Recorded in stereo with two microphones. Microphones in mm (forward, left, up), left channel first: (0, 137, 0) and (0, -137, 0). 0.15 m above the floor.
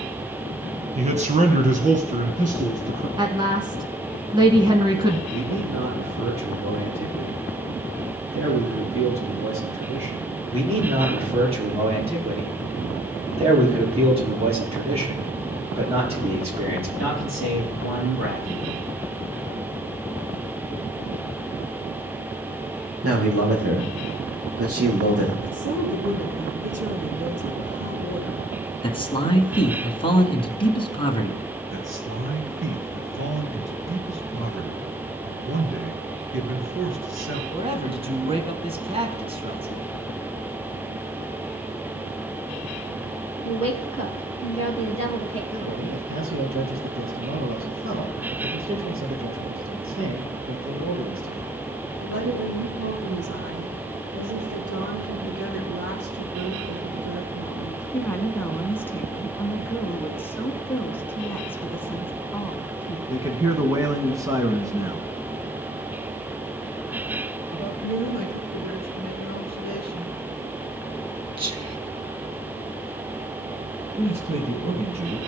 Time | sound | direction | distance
0.9 | a man speaking | 25° right (ahead or behind) | 1.4 m
3.2 | a woman speaking | 15° right (ahead or behind) | 1.1 m
5.3 | a man speaking | 55° right (ahead or behind) | 5 m
10.5 | a man speaking | 20° right (ahead or behind) | 4 m
17.0 | a man speaking | 70° right (ahead or behind) | 5 m
23.0 | a man speaking | 55° right (ahead or behind) | 4 m
25.4 | a woman speaking | 65° right (ahead or behind) | 4 m
28.8 | a man speaking | 20° left (ahead or behind) | 1.7 m
31.7 | a man speaking | 45° right (ahead or behind) | 2 m
37.5 | a man speaking | 20° right (ahead or behind) | 1.4 m
43.4 | a woman speaking | 20° right (ahead or behind) | 3 m
45.5 | a man speaking | 50° right (ahead or behind) | 2.5 m
52.0 | a woman speaking | 55° right (ahead or behind) | 4.5 m
57.9 | a woman speaking | 10° left (ahead or behind) | 1.1 m
63.1 | a man speaking | 10° right (ahead or behind) | 1.0 m
67.5 | a man speaking | 70° right (ahead or behind) | 3.5 m
71.4 | whispering | 20° right (ahead or behind) | 2.5 m
74.0 | a man speaking | 20° right (ahead or behind) | 1.8 m